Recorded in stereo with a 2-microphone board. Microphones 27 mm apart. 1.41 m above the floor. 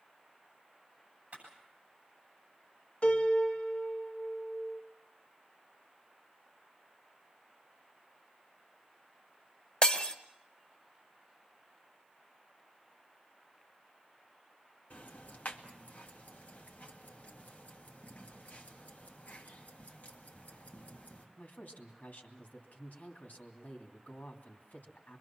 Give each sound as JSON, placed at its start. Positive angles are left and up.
{"t": 1.3, "sound": "a camera shutter", "side_deg": -45, "distance_m": 9.0}
{"t": 3.0, "sound": "a piano", "side_deg": 50, "distance_m": 2.0}
{"t": 9.8, "sound": "breaking glass", "side_deg": 35, "distance_m": 1.3}
{"t": 14.9, "sound": "ticking", "side_deg": 65, "distance_m": 2.0}
{"t": 21.4, "sound": "a woman speaking", "side_deg": 80, "distance_m": 3.0}